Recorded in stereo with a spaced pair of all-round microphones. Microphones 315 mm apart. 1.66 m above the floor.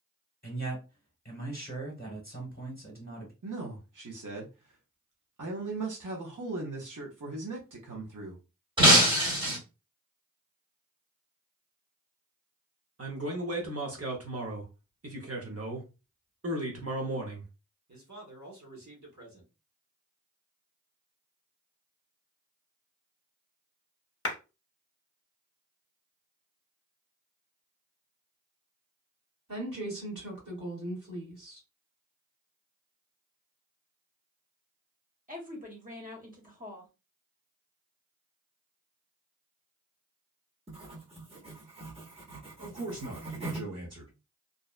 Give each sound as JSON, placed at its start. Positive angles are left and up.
{"t": 0.4, "sound": "a man speaking", "side_deg": 30, "distance_m": 0.9}
{"t": 3.4, "sound": "a man speaking", "side_deg": -70, "distance_m": 0.6}
{"t": 8.8, "sound": "breaking glass", "side_deg": -15, "distance_m": 1.4}
{"t": 13.0, "sound": "a man speaking", "side_deg": -45, "distance_m": 0.6}
{"t": 17.9, "sound": "a man speaking", "side_deg": -60, "distance_m": 1.1}
{"t": 24.2, "sound": "a clap", "side_deg": 45, "distance_m": 0.6}
{"t": 29.5, "sound": "a woman speaking", "side_deg": -70, "distance_m": 1.8}
{"t": 35.3, "sound": "a woman speaking", "side_deg": -25, "distance_m": 0.9}
{"t": 40.7, "sound": "writing", "side_deg": -20, "distance_m": 1.2}
{"t": 42.6, "sound": "a man speaking", "side_deg": -55, "distance_m": 0.9}